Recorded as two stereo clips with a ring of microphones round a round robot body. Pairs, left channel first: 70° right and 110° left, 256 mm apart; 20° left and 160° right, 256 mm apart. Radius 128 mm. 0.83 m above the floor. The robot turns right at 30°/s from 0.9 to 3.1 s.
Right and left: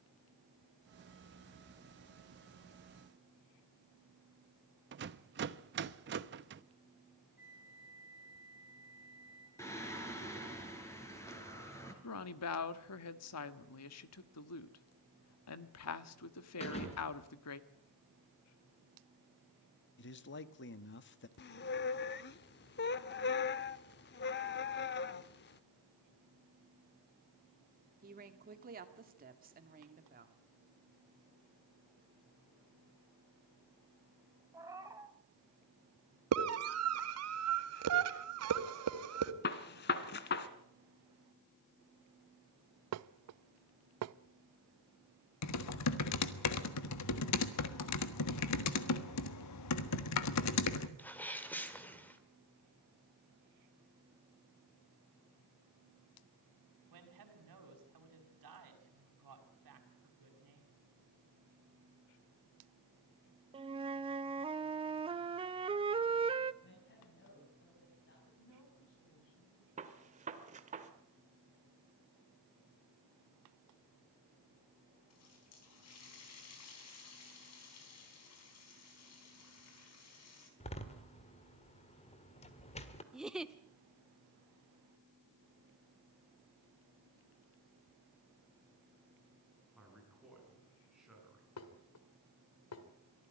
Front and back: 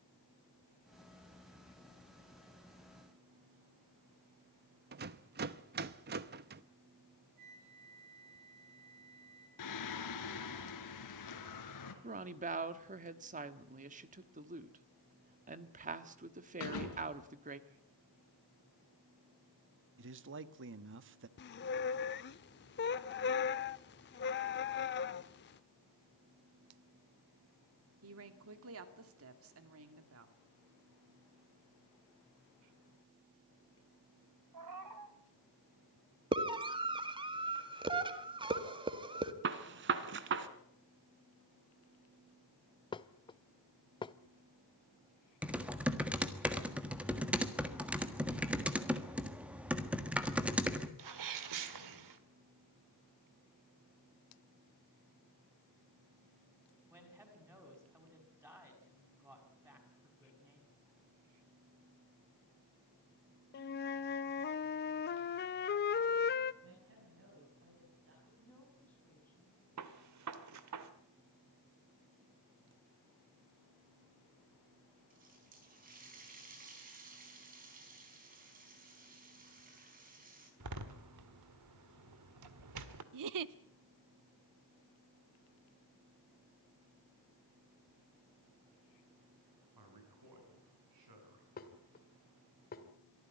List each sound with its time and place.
4.9 s a rattle: 155° left, 0.8 m
7.4 s a flute: 165° right, 6 m
9.6 s singing: 10° left, 3 m
12.0 s a woman speaking: 95° right, 1.3 m
16.6 s a thud: straight ahead, 5 m
20.0 s a man speaking: 115° right, 1.0 m
21.4 s a squeak: 20° right, 0.7 m
28.0 s a woman speaking: 170° left, 2 m
34.5 s a cat meowing: 170° right, 2 m
36.3 s a scream: 130° left, 2.0 m
39.4 s a gunshot: 115° right, 1.4 m
42.9 s dishes clattering: 95° left, 0.6 m
45.4 s typing on a keyboard: 75° right, 1.5 m
51.0 s a sneeze: 150° right, 2.5 m
56.9 s a man speaking: 120° left, 5.5 m
63.5 s a flute: 50° left, 0.7 m
66.6 s a man speaking: 115° right, 6 m
68.2 s a woman speaking: 60° right, 7 m
69.8 s a gunshot: 175° left, 1.6 m
75.1 s a running tap: 100° right, 5 m
80.6 s a door slam: 135° right, 1.8 m
83.1 s a giggle: 160° right, 0.7 m
89.8 s a man speaking: 160° right, 7 m
91.6 s dishes clattering: 35° right, 2 m